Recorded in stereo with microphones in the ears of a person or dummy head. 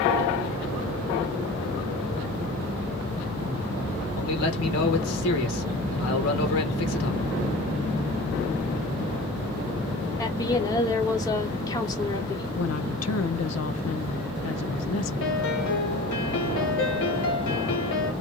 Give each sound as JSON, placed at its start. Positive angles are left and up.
{"t": 4.2, "sound": "a man speaking", "side_deg": 85, "distance_m": 1.7}
{"t": 10.2, "sound": "a woman speaking", "side_deg": 20, "distance_m": 0.8}
{"t": 12.6, "sound": "a woman speaking", "side_deg": 75, "distance_m": 0.7}
{"t": 15.2, "sound": "a piano", "side_deg": 80, "distance_m": 1.7}